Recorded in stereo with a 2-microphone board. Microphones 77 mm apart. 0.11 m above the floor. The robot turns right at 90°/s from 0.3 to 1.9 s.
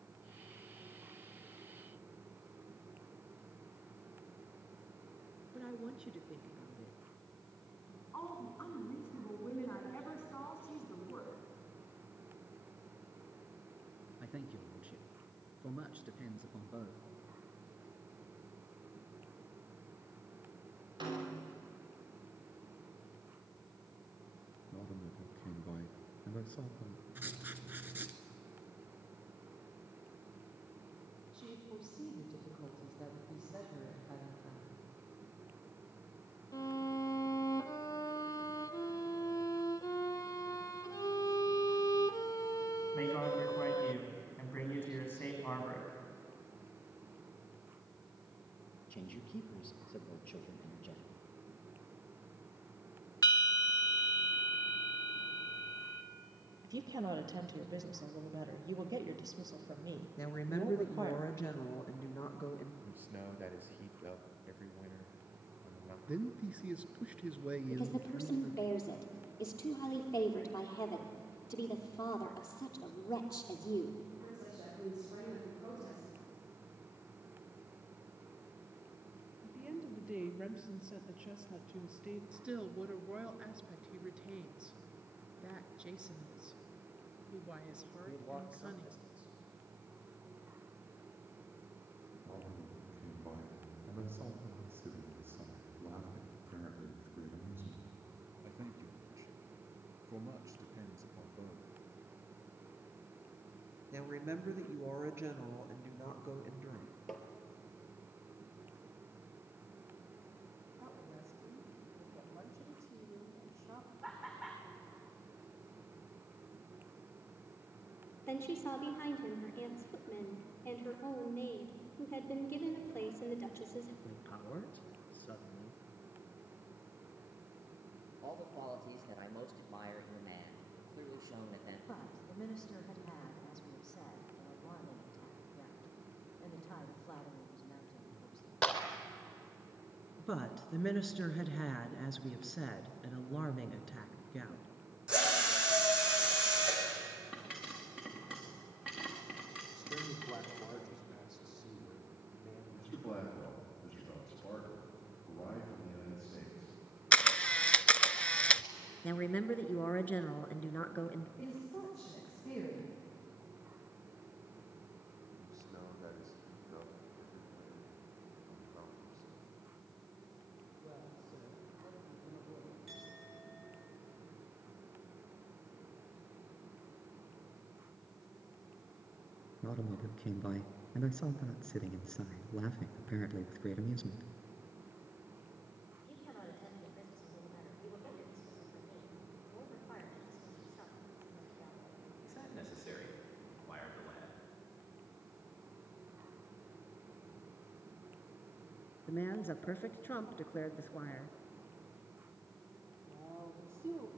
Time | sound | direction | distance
5.5 | a woman speaking | 10° right (ahead or behind) | 1.1 m
7.9 | a woman speaking | 25° left (ahead or behind) | 6.5 m
14.2 | a man speaking | 20° right (ahead or behind) | 1.3 m
21.0 | a snare drum | 75° right (ahead or behind) | 9 m
24.7 | a man speaking | 20° left (ahead or behind) | 1.1 m
27.1 | writing | 25° right (ahead or behind) | 1.1 m
31.3 | a woman speaking | 15° right (ahead or behind) | 5 m
36.5 | a violin | 50° left (ahead or behind) | 0.6 m
42.9 | a man speaking | 20° left (ahead or behind) | 7 m
48.9 | a man speaking | 20° left (ahead or behind) | 2 m
53.2 | a bell | 45° left (ahead or behind) | 2.5 m
56.6 | a woman speaking | 55° right (ahead or behind) | 2.0 m
60.2 | a woman speaking | 35° left (ahead or behind) | 1.4 m
62.8 | a man speaking | 25° right (ahead or behind) | 2 m
66.1 | a man speaking | 20° right (ahead or behind) | 1.2 m
67.7 | a woman speaking | 35° left (ahead or behind) | 2.5 m
74.1 | a woman speaking | 60° right (ahead or behind) | 7.5 m
79.4 | a woman speaking | 10° right (ahead or behind) | 3 m
82.3 | a woman speaking | 15° right (ahead or behind) | 1.5 m
88.0 | a man speaking | 15° right (ahead or behind) | 4.5 m
92.2 | a man speaking | 30° right (ahead or behind) | 5.5 m
98.4 | a man speaking | 45° right (ahead or behind) | 1.7 m
103.9 | a woman speaking | 35° right (ahead or behind) | 2.0 m
107.1 | tapping | 5° left (ahead or behind) | 3 m
110.8 | a woman speaking | 35° right (ahead or behind) | 5 m
114.0 | laughter | 15° right (ahead or behind) | 9.5 m
118.3 | a woman speaking | 15° left (ahead or behind) | 2.5 m
124.0 | a man speaking | 20° left (ahead or behind) | 1.4 m
128.2 | a man speaking | 55° right (ahead or behind) | 2.5 m
131.9 | a woman speaking | 10° left (ahead or behind) | 4.5 m
138.6 | a clap | 15° left (ahead or behind) | 3 m
140.2 | a woman speaking | centre (ahead or behind) | 1.7 m
145.1 | a drill | 15° right (ahead or behind) | 6 m
147.3 | a pop | 10° right (ahead or behind) | 4.5 m
149.7 | a man speaking | 5° right (ahead or behind) | 4.5 m
152.7 | a man speaking | 5° left (ahead or behind) | 7 m
157.1 | a camera shutter | 15° left (ahead or behind) | 0.5 m
159.0 | a woman speaking | 20° left (ahead or behind) | 1.6 m
161.4 | a woman speaking | centre (ahead or behind) | 6.5 m
165.4 | a man speaking | 50° right (ahead or behind) | 4 m
170.8 | a man speaking | 50° right (ahead or behind) | 4.5 m
172.9 | a clink | centre (ahead or behind) | 7.5 m
179.6 | a man speaking | 10° left (ahead or behind) | 1.2 m
186.0 | a woman speaking | 10° left (ahead or behind) | 9.5 m
192.2 | a man speaking | 5° right (ahead or behind) | 9.5 m
199.1 | a man speaking | 30° left (ahead or behind) | 1.1 m
203.1 | a woman speaking | 35° right (ahead or behind) | 4 m